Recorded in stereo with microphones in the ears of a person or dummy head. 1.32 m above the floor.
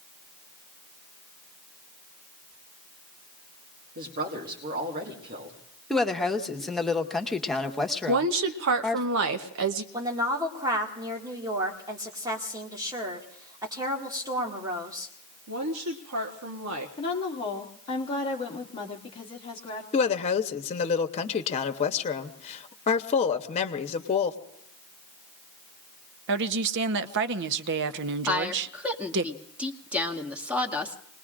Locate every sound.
4.0 s a woman speaking: 50° right (ahead or behind), 1.9 m
5.9 s a woman speaking: 5° left (ahead or behind), 1.0 m
8.1 s a woman speaking: 70° right (ahead or behind), 0.8 m
9.9 s a woman speaking: 20° right (ahead or behind), 1.8 m
15.5 s a woman speaking: 75° right (ahead or behind), 1.2 m
17.0 s a woman speaking: 30° left (ahead or behind), 1.9 m
19.9 s a woman speaking: 35° left (ahead or behind), 0.9 m
26.3 s a woman speaking: 60° right (ahead or behind), 0.7 m
28.3 s a woman speaking: 5° right (ahead or behind), 0.9 m